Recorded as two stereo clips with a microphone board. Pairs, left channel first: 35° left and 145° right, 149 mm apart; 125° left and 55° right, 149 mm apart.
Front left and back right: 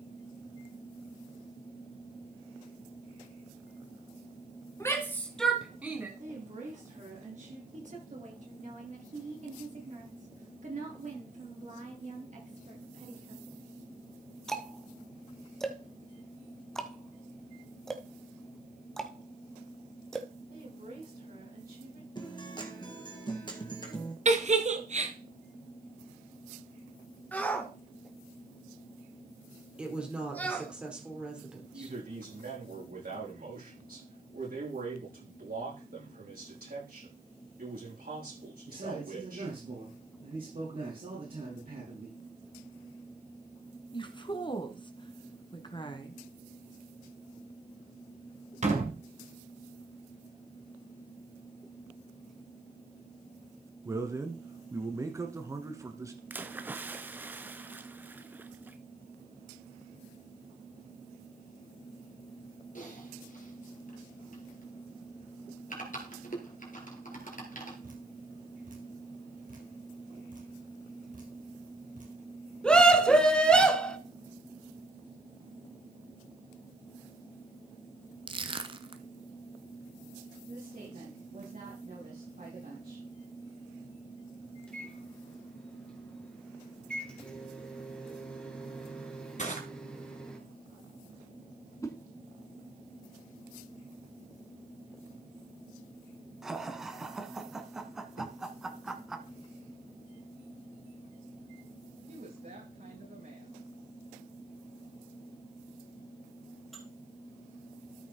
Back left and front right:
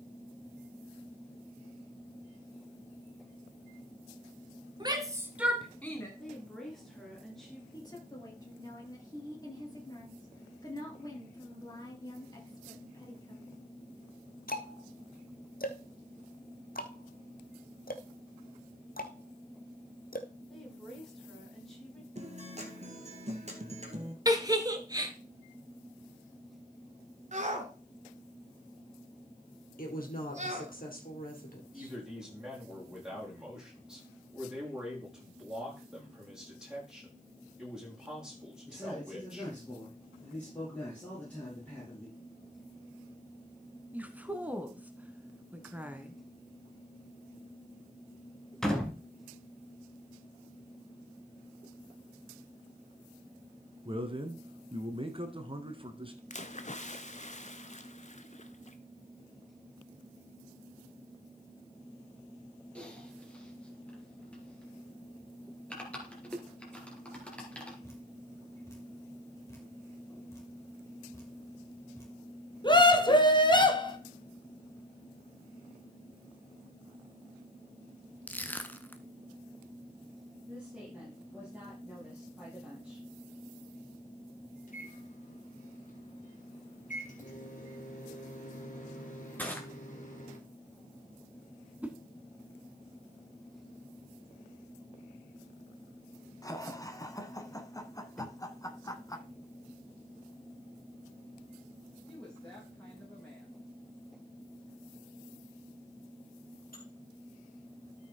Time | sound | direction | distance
4.8 | a shout | 20° right | 1.7 m
6.2 | a woman speaking | 150° right | 2.5 m
7.7 | a woman speaking | 175° right | 3.5 m
14.5 | ticking | 120° left | 1.1 m
20.5 | a woman speaking | 150° right | 5.5 m
22.1 | a guitar | 20° right | 1.8 m
24.2 | a giggle | 115° right | 1.1 m
27.3 | a shout | 40° right | 1.7 m
29.8 | a woman speaking | 130° left | 3 m
31.7 | a man speaking | 140° right | 7 m
38.7 | a man speaking | 155° right | 4.5 m
43.9 | a woman speaking | 15° left | 1.2 m
48.6 | a door slam | 150° right | 1.7 m
53.9 | a man speaking | 85° right | 1.4 m
56.3 | a splash | 140° left | 0.7 m
62.8 | typing on a keyboard | 45° left | 2.5 m
67.8 | dripping | 165° right | 3 m
72.6 | a scream | 115° left | 1.2 m
78.3 | crushing | 165° right | 0.9 m
80.5 | a woman speaking | 135° right | 5.5 m
84.7 | a microwave | 115° left | 2.5 m
89.4 | crushing | 50° left | 2.0 m
91.8 | a whoosh | 10° left | 1.1 m
96.4 | laughter | 130° left | 1.3 m
98.2 | a thud | 40° left | 3.5 m
102.1 | a woman speaking | 150° right | 7 m
106.7 | dishes clattering | 125° left | 2.5 m